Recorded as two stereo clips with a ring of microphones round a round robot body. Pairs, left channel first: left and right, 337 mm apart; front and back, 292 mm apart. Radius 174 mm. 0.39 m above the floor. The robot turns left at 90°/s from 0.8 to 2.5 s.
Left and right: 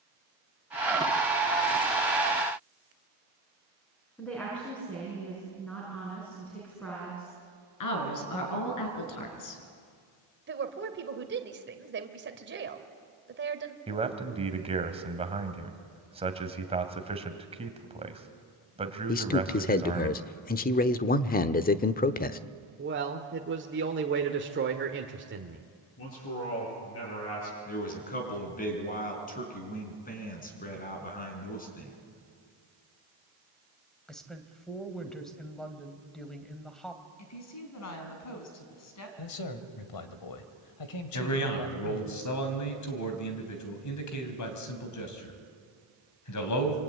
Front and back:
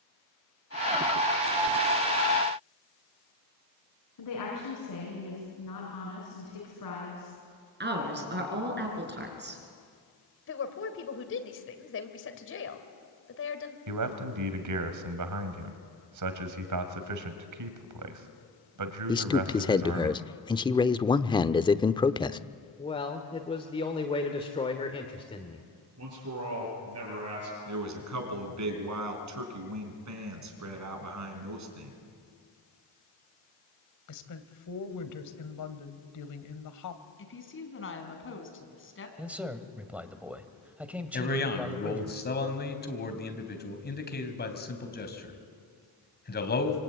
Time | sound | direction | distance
4.2 | a woman speaking | 5° left | 6 m
7.8 | a woman speaking | 125° left | 6 m
10.5 | a woman speaking | 40° right | 2.5 m
13.9 | a man speaking | 160° right | 2.5 m
19.1 | a man speaking | 60° left | 0.9 m
22.8 | a man speaking | 60° right | 1.5 m
26.0 | a man speaking | 145° left | 8 m
27.7 | a man speaking | 155° left | 4.5 m
34.1 | a woman speaking | straight ahead | 2 m
37.2 | a woman speaking | 45° left | 4 m
39.2 | a man speaking | 95° left | 2 m
41.1 | a man speaking | 55° left | 3.5 m